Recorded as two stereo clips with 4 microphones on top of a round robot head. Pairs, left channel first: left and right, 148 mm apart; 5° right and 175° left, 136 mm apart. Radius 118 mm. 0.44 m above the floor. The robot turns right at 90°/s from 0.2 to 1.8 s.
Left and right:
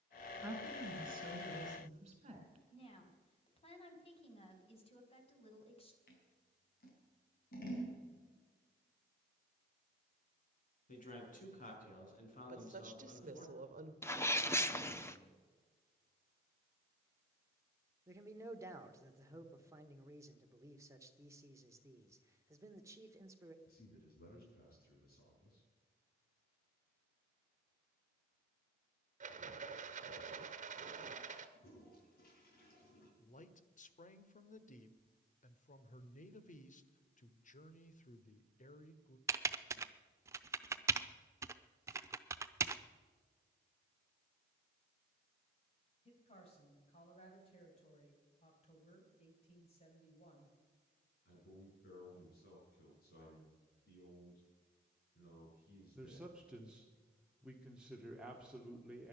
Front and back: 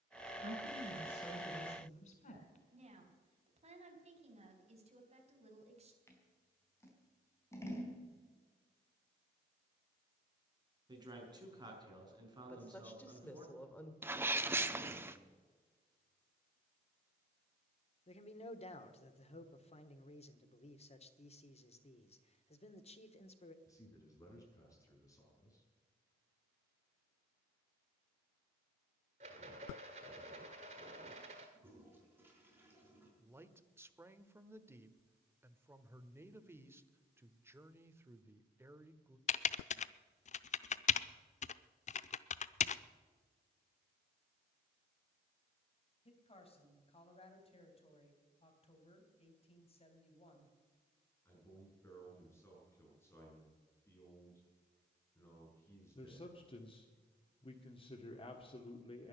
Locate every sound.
0.4 s a woman speaking: 165° right, 3.5 m; by 2.6 s 40° right, 3.5 m
2.7 s a woman speaking: 140° left, 4.5 m
6.1 s scissors: 70° left, 4.5 m
10.9 s a man speaking: 120° left, 6 m
12.5 s a woman speaking: 80° right, 1.4 m
14.0 s a sneeze: 130° left, 1.1 m
18.1 s a man speaking: 25° right, 1.3 m
23.6 s a man speaking: 65° left, 8 m
29.2 s a rattle: 125° right, 1.2 m
31.6 s a toilet flushing: 100° left, 4.5 m
33.2 s a man speaking: 105° left, 1.4 m
39.3 s typing on a keyboard: 20° right, 0.6 m
46.0 s a woman speaking: 40° left, 4 m
51.2 s a man speaking: 70° left, 6 m
56.0 s a man speaking: 10° right, 1.5 m